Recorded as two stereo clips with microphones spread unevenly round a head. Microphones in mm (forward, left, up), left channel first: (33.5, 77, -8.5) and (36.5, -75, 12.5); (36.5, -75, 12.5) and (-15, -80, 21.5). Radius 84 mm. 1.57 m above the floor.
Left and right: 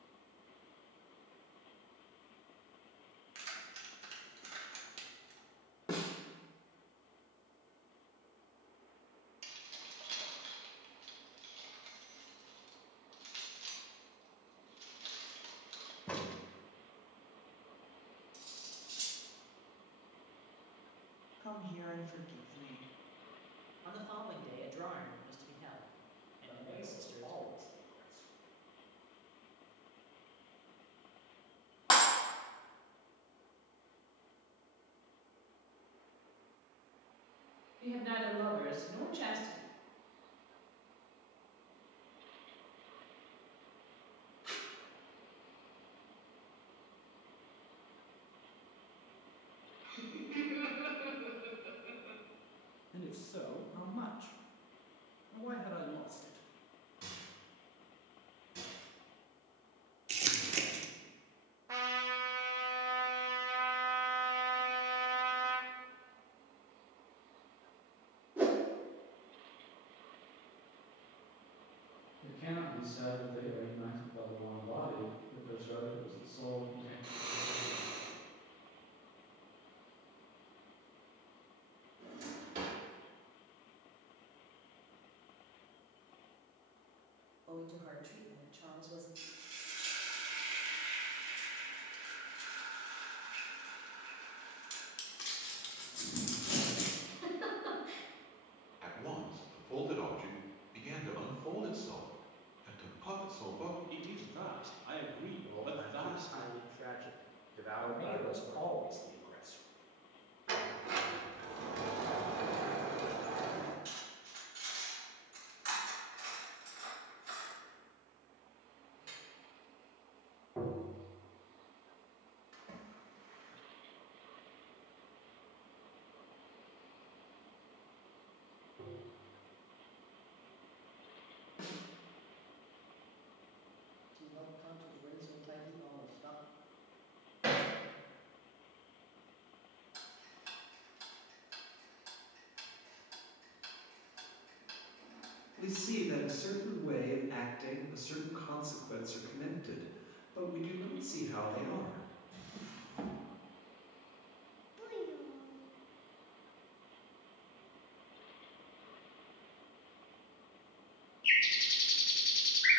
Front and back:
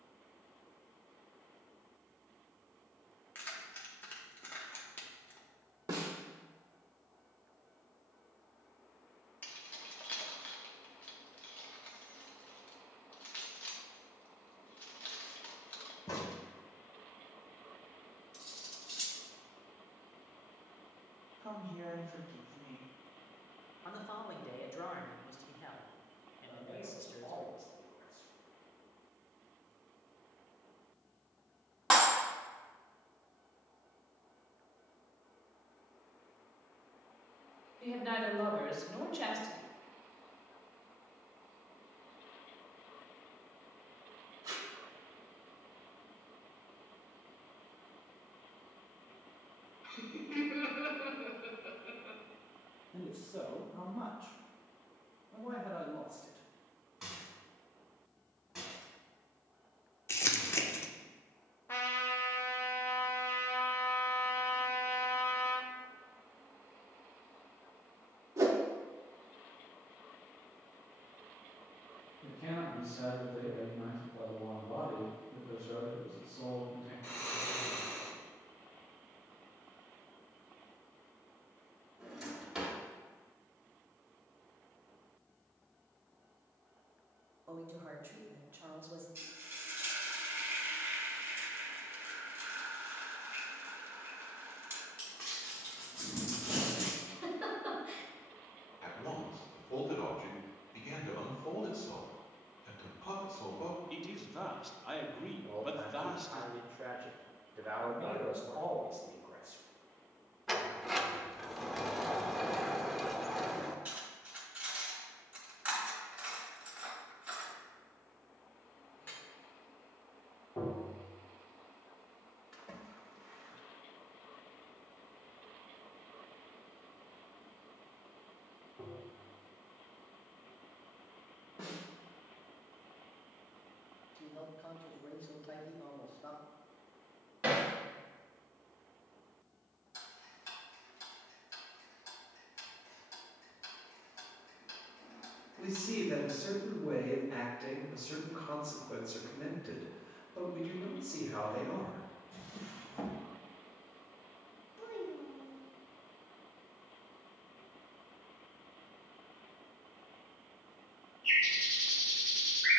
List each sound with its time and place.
3.4 s keys jangling: 50° right, 0.9 m
5.9 s a snare drum: 165° left, 0.6 m
9.4 s keys jangling: 55° right, 0.9 m
16.1 s a crack: 5° left, 0.6 m
18.3 s cutlery clinking: 75° right, 1.9 m
21.4 s a woman speaking: 145° left, 0.5 m
23.9 s a man speaking: 40° right, 0.8 m
26.5 s a man speaking: 15° left, 2.0 m
31.9 s breaking glass: 95° left, 1.2 m
37.8 s a woman speaking: 80° right, 1.7 m
44.4 s tape being pulled: straight behind, 0.6 m
49.8 s laughter: 70° right, 1.1 m
52.9 s a man speaking: 95° left, 0.6 m
57.0 s a rattle: 90° right, 1.9 m
60.1 s crumpling: 35° right, 0.6 m
61.7 s a trumpet: 35° right, 0.6 m
68.4 s a whoosh: 165° right, 0.5 m
72.2 s a man speaking: 65° left, 1.4 m
77.0 s snoring: 35° right, 1.2 m
82.0 s a drawer: 100° right, 1.6 m
87.5 s a woman speaking: 140° right, 0.9 m
89.2 s frying: 140° right, 1.1 m
95.0 s crumpling: 90° left, 0.8 m
97.1 s a giggle: 155° right, 1.4 m
98.8 s a man speaking: 5° right, 1.6 m
103.9 s a man speaking: 90° right, 0.8 m
105.4 s a man speaking: 120° right, 1.0 m
107.8 s a man speaking: 130° left, 1.0 m
110.5 s a sliding door: 85° right, 0.7 m
113.8 s cutlery clinking: 115° right, 1.5 m
119.0 s dripping: 50° right, 1.2 m
120.6 s tapping: straight ahead, 1.4 m
122.5 s a splash: 85° right, 1.8 m
128.8 s tapping: 110° right, 1.0 m
131.6 s a snare drum: 55° left, 1.0 m
134.2 s a man speaking: 60° right, 0.8 m
137.4 s hammering: 150° right, 1.2 m
139.9 s ticking: 15° right, 1.5 m
145.6 s a man speaking: 95° left, 1.5 m
152.3 s a drawer: 30° right, 1.0 m
154.8 s a child speaking: 5° right, 0.7 m
161.2 s a bird: 95° left, 0.6 m